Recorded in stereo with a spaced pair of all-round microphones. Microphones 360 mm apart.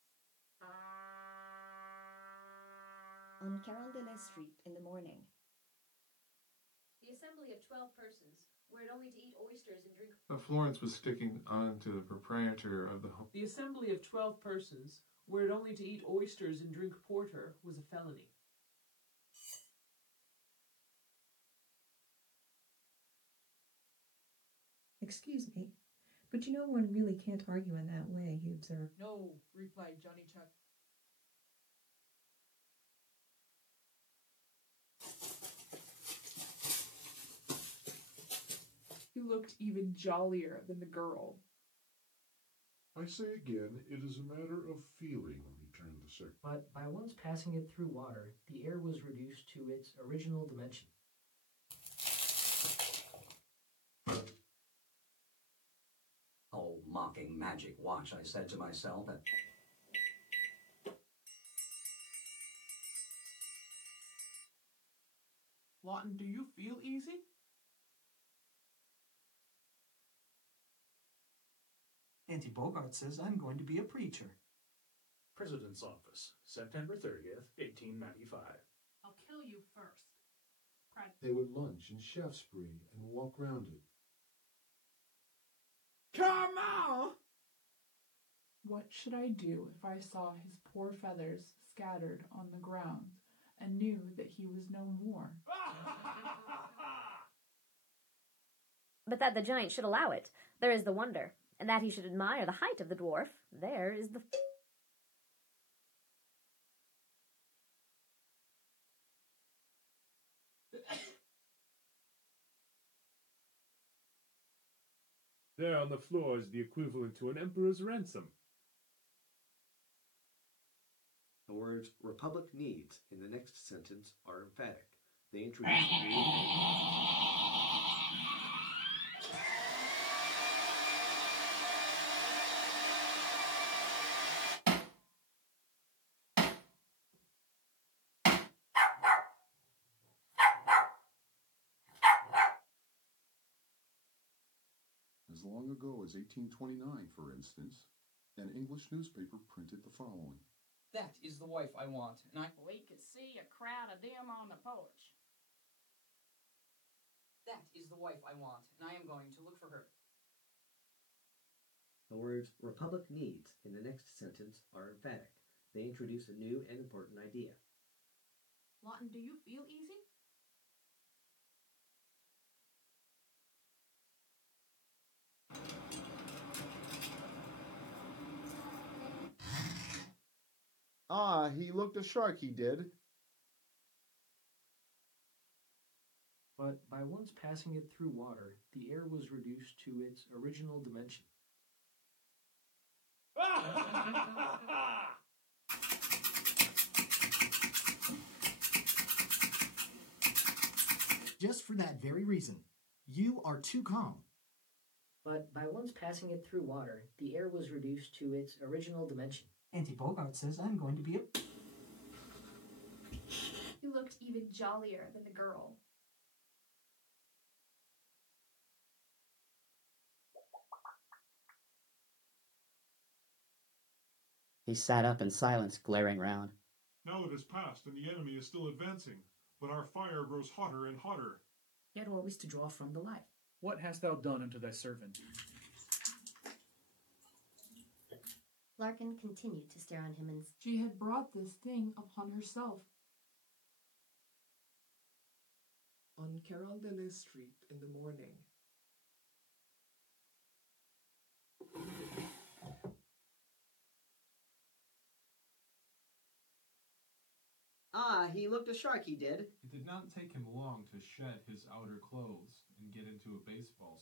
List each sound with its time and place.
0.6 s a trumpet: 35° right (ahead or behind), 3 m
3.4 s a woman speaking: 15° left (ahead or behind), 0.9 m
7.0 s a woman speaking: 40° right (ahead or behind), 4 m
10.3 s a man speaking: 50° left (ahead or behind), 1.2 m
13.3 s a woman speaking: 70° left (ahead or behind), 2.5 m
19.3 s cutlery clinking: 80° right, 1.8 m
25.0 s a woman speaking: 25° right (ahead or behind), 1.2 m
29.0 s a woman speaking: 75° left (ahead or behind), 2.5 m
35.0 s running footsteps: 55° left (ahead or behind), 3 m; by 39.0 s centre (ahead or behind), 1.7 m
39.1 s a woman speaking: 25° left (ahead or behind), 1.7 m
43.0 s a man speaking: 45° right (ahead or behind), 2 m
46.4 s a man speaking: 60° right (ahead or behind), 4 m
51.7 s a crack: 15° left (ahead or behind), 1.5 m
54.1 s a crack: 60° left (ahead or behind), 1.6 m
56.5 s a man speaking: 60° right (ahead or behind), 3.5 m
59.3 s a microwave: 20° left (ahead or behind), 0.8 m
61.3 s a bell: 30° left (ahead or behind), 2.0 m
65.8 s a woman speaking: 10° left (ahead or behind), 1.5 m
72.3 s a man speaking: 75° right (ahead or behind), 1.6 m
75.4 s a man speaking: 65° left (ahead or behind), 2.5 m
79.0 s a woman speaking: 35° right (ahead or behind), 4.5 m
81.2 s a man speaking: 35° right (ahead or behind), 4 m
86.1 s a shout: 35° right (ahead or behind), 0.7 m
88.6 s a woman speaking: 60° left (ahead or behind), 1.5 m
95.5 s laughter: 65° right (ahead or behind), 3 m
99.1 s a woman speaking: 5° right (ahead or behind), 0.5 m
104.3 s a cowbell: 10° right (ahead or behind), 1.5 m
110.7 s a sneeze: 30° right (ahead or behind), 3 m
115.6 s a man speaking: 25° right (ahead or behind), 0.6 m
121.5 s a man speaking: 55° left (ahead or behind), 1.1 m
125.6 s a scream: 65° left (ahead or behind), 1.3 m
129.1 s a hair dryer: 30° right (ahead or behind), 1.4 m
134.7 s hammering: 65° right (ahead or behind), 0.7 m
138.8 s a dog barking: 70° right (ahead or behind), 2.0 m
145.3 s a man speaking: 15° right (ahead or behind), 0.9 m
150.9 s a man speaking: 15° right (ahead or behind), 2.0 m
152.6 s a woman speaking: 75° left (ahead or behind), 1.0 m
157.5 s a man speaking: 40° right (ahead or behind), 4 m
162.1 s a man speaking: 40° left (ahead or behind), 0.8 m
168.8 s a woman speaking: 10° left (ahead or behind), 2 m
175.5 s a dropped coin: 50° left (ahead or behind), 0.8 m
179.4 s a zipper: 30° right (ahead or behind), 3 m
181.1 s a man speaking: 10° right (ahead or behind), 0.6 m
186.6 s a man speaking: 70° right (ahead or behind), 1.0 m
193.4 s laughter: 20° right (ahead or behind), 1.3 m
195.7 s scissors: 65° right (ahead or behind), 1.2 m
201.4 s a man speaking: 60° left (ahead or behind), 0.8 m
205.2 s a man speaking: 35° right (ahead or behind), 2 m
209.7 s a man speaking: 70° left (ahead or behind), 3 m
211.3 s writing: 50° right (ahead or behind), 3.5 m
213.8 s a woman speaking: 70° right (ahead or behind), 2.5 m
220.3 s a pop: 85° left, 1.8 m
224.7 s a man speaking: 10° right (ahead or behind), 0.6 m
227.1 s a man speaking: 65° right (ahead or behind), 1.1 m
231.9 s a man speaking: 35° right (ahead or behind), 1.1 m
233.6 s a man speaking: 25° right (ahead or behind), 0.9 m
235.1 s crushing: 60° right (ahead or behind), 2.5 m
238.8 s a woman speaking: 35° right (ahead or behind), 1.6 m
240.6 s a woman speaking: 50° left (ahead or behind), 1.4 m
246.2 s a woman speaking: 35° right (ahead or behind), 1.0 m
251.6 s a drawer: 5° right (ahead or behind), 0.9 m
257.9 s a man speaking: 45° left (ahead or behind), 1.2 m
259.6 s a man speaking: 50° right (ahead or behind), 4 m